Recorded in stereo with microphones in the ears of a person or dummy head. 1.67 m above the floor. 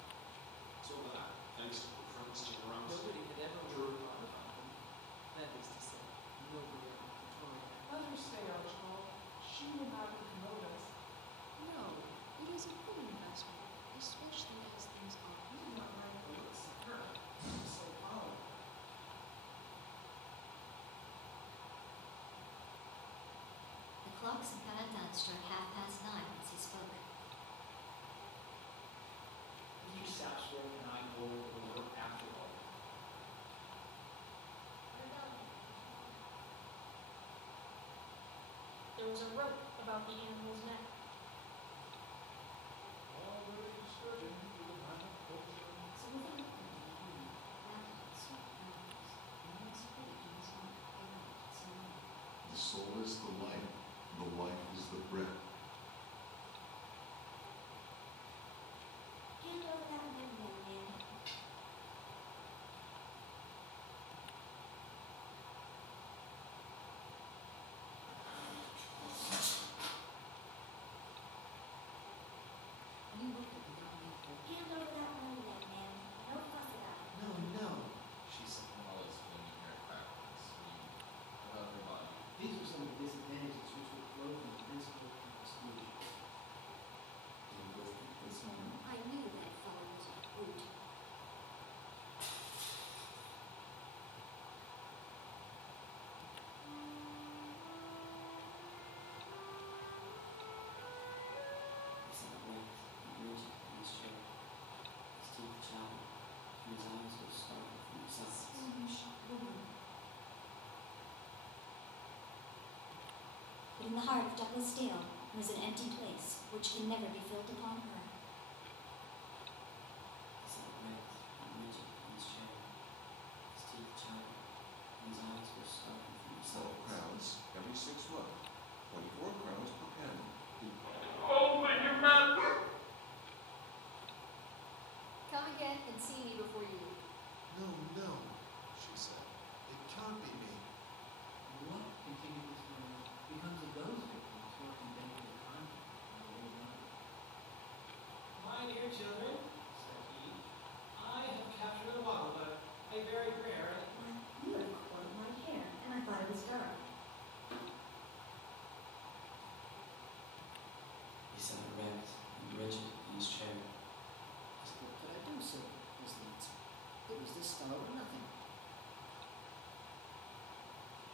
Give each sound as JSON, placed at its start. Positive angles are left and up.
{"t": 0.8, "sound": "a man speaking", "side_deg": -50, "distance_m": 2.0}
{"t": 2.8, "sound": "a woman speaking", "side_deg": -60, "distance_m": 1.0}
{"t": 7.9, "sound": "a woman speaking", "side_deg": 20, "distance_m": 1.4}
{"t": 11.6, "sound": "a woman speaking", "side_deg": -75, "distance_m": 0.6}
{"t": 15.5, "sound": "a woman speaking", "side_deg": 50, "distance_m": 2.5}
{"t": 17.4, "sound": "an explosion", "side_deg": -30, "distance_m": 0.8}
{"t": 24.1, "sound": "a woman speaking", "side_deg": 60, "distance_m": 0.9}
{"t": 29.8, "sound": "a man speaking", "side_deg": 30, "distance_m": 1.4}
{"t": 34.9, "sound": "a woman speaking", "side_deg": 30, "distance_m": 2.0}
{"t": 39.0, "sound": "a woman speaking", "side_deg": -30, "distance_m": 0.5}
{"t": 43.1, "sound": "a man speaking", "side_deg": -15, "distance_m": 0.6}
{"t": 45.9, "sound": "a woman speaking", "side_deg": 20, "distance_m": 0.8}
{"t": 52.4, "sound": "a man speaking", "side_deg": 5, "distance_m": 1.2}
{"t": 59.4, "sound": "a woman speaking", "side_deg": 30, "distance_m": 1.4}
{"t": 61.3, "sound": "a snare drum", "side_deg": 25, "distance_m": 0.8}
{"t": 68.1, "sound": "a squeak", "side_deg": 0, "distance_m": 1.3}
{"t": 73.1, "sound": "a woman speaking", "side_deg": -40, "distance_m": 0.7}
{"t": 74.5, "sound": "a woman speaking", "side_deg": -40, "distance_m": 1.3}
{"t": 77.1, "sound": "a man speaking", "side_deg": -5, "distance_m": 1.7}
{"t": 78.7, "sound": "a man speaking", "side_deg": 40, "distance_m": 2.5}
{"t": 82.4, "sound": "a man speaking", "side_deg": 25, "distance_m": 2.0}
{"t": 86.0, "sound": "a snare drum", "side_deg": -40, "distance_m": 1.1}
{"t": 87.5, "sound": "a man speaking", "side_deg": 20, "distance_m": 1.6}
{"t": 88.8, "sound": "a woman speaking", "side_deg": -55, "distance_m": 0.6}
{"t": 92.2, "sound": "crushing", "side_deg": 35, "distance_m": 0.5}
{"t": 96.6, "sound": "a flute", "side_deg": 55, "distance_m": 1.4}
{"t": 102.0, "sound": "a man speaking", "side_deg": 15, "distance_m": 1.6}
{"t": 108.2, "sound": "a woman speaking", "side_deg": 50, "distance_m": 1.0}
{"t": 113.8, "sound": "a woman speaking", "side_deg": 30, "distance_m": 0.7}
{"t": 120.4, "sound": "a man speaking", "side_deg": 65, "distance_m": 1.2}
{"t": 126.5, "sound": "a man speaking", "side_deg": -20, "distance_m": 0.7}
{"t": 130.8, "sound": "a shout", "side_deg": 40, "distance_m": 2.0}
{"t": 132.3, "sound": "a dog barking", "side_deg": 25, "distance_m": 2.0}
{"t": 135.3, "sound": "a woman speaking", "side_deg": -15, "distance_m": 0.5}
{"t": 137.5, "sound": "a man speaking", "side_deg": -75, "distance_m": 0.7}
{"t": 141.5, "sound": "a man speaking", "side_deg": 0, "distance_m": 2.0}
{"t": 148.4, "sound": "a man speaking", "side_deg": 30, "distance_m": 2.5}
{"t": 153.9, "sound": "a woman speaking", "side_deg": -20, "distance_m": 0.7}
{"t": 157.5, "sound": "a thud", "side_deg": 55, "distance_m": 1.7}
{"t": 161.3, "sound": "a man speaking", "side_deg": 40, "distance_m": 1.8}
{"t": 164.8, "sound": "a man speaking", "side_deg": -40, "distance_m": 0.6}